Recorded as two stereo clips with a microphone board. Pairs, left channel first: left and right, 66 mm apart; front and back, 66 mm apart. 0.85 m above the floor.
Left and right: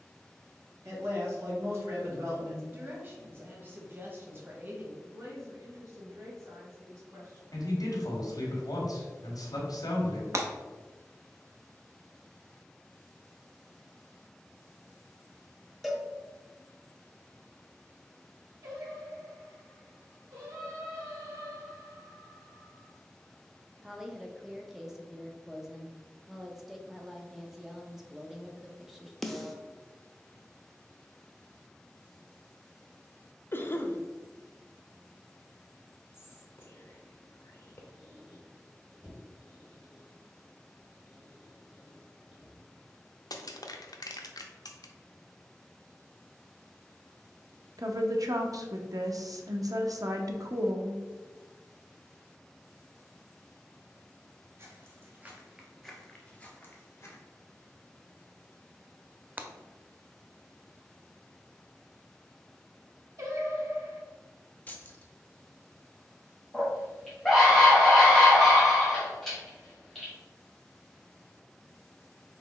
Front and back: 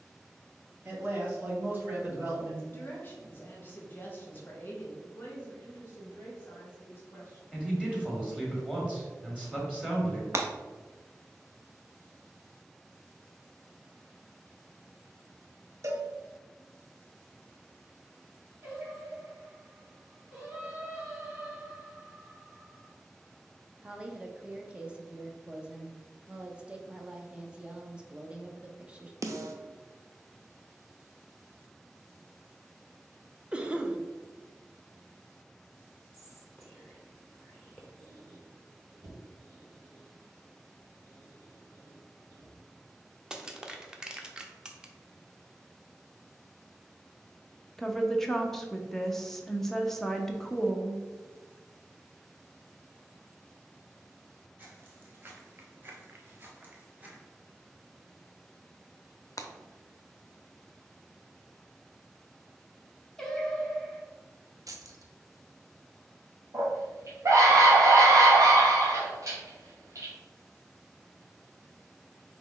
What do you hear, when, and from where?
0.8 s a man speaking: 125° right, 1.6 m
2.7 s a woman speaking: 45° right, 1.2 m
5.0 s a woman speaking: 55° right, 1.6 m
7.5 s a man speaking: 105° left, 1.5 m
10.3 s breaking glass: 130° right, 0.6 m
15.8 s a cowbell: straight behind, 0.6 m
18.6 s singing: 125° right, 1.8 m
23.8 s a woman speaking: 170° right, 0.6 m
29.2 s a snare drum: 175° left, 0.6 m
33.5 s a cough: 120° left, 0.6 m
36.1 s whispering: 80° left, 0.6 m
38.0 s a squeak: 165° right, 2.0 m
43.3 s crushing: 105° left, 0.6 m
47.8 s a woman speaking: 85° right, 0.7 m
54.6 s footsteps: 125° right, 1.3 m; by 57.2 s 120° left, 1.2 m
59.4 s breaking glass: 25° right, 0.6 m
63.2 s singing: 80° right, 1.0 m
64.7 s keys jangling: 155° left, 0.6 m
66.5 s a scream: 175° left, 1.0 m